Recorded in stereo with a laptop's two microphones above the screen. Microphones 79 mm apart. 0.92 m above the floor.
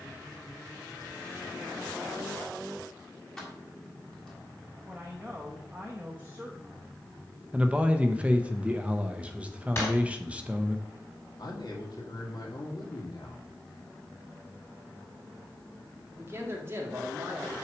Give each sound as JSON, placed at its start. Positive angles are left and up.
{"t": 3.4, "sound": "keys jangling", "side_deg": 10, "distance_m": 1.5}
{"t": 4.8, "sound": "a woman speaking", "side_deg": -10, "distance_m": 0.9}
{"t": 7.5, "sound": "a man speaking", "side_deg": -15, "distance_m": 0.7}
{"t": 9.8, "sound": "breaking glass", "side_deg": 35, "distance_m": 2.5}
{"t": 11.4, "sound": "a man speaking", "side_deg": 60, "distance_m": 1.9}
{"t": 16.1, "sound": "a man speaking", "side_deg": -30, "distance_m": 2.0}